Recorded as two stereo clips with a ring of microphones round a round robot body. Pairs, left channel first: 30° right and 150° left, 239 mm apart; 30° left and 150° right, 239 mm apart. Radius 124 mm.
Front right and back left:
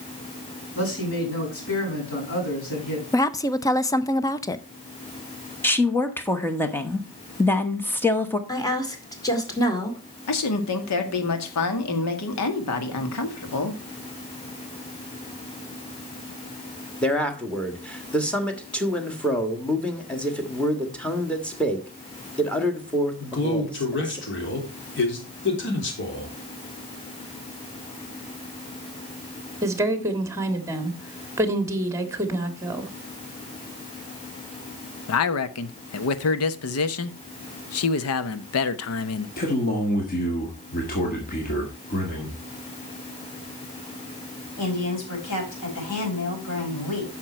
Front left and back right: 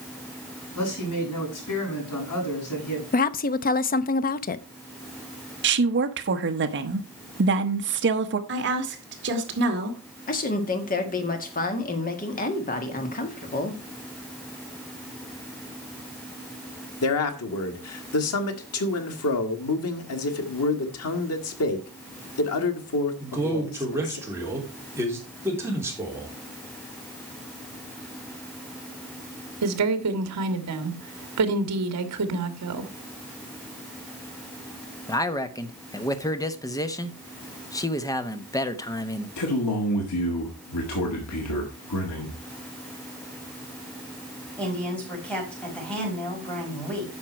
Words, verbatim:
Thus he made no experiment on others that he had... Perhaps he will tell us something about it. She worked for her living, then still for... I asked just now. I shouldn't think there'd be much fun in making anybody uncomfortable. Thereafterward, the summit to and fro, moving as if it were the tongue that spake, that uttered forth... Globe terrestrial is the tennis ball. It's very good and kind of them, but indeed I could not go. I reckon that with her disposition, she was having a better time in... Get along with you, retorted Peter, grinning. Indians were kept at the handmill growing wheat.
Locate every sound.
0.8 s a man speaking: 5° left, 6.5 m
3.1 s a woman speaking: 35° left, 0.6 m
5.6 s a woman speaking: 110° right, 1.1 m
8.5 s a woman speaking: 105° right, 2 m
10.3 s a woman speaking: 25° right, 1.8 m
17.0 s a man speaking: 55° left, 1.5 m
23.2 s a man speaking: 70° right, 3 m
29.6 s a woman speaking: 130° right, 1.5 m
35.1 s a man speaking: 45° right, 0.9 m
39.4 s a man speaking: 25° left, 1.8 m
44.6 s a woman speaking: 55° right, 5 m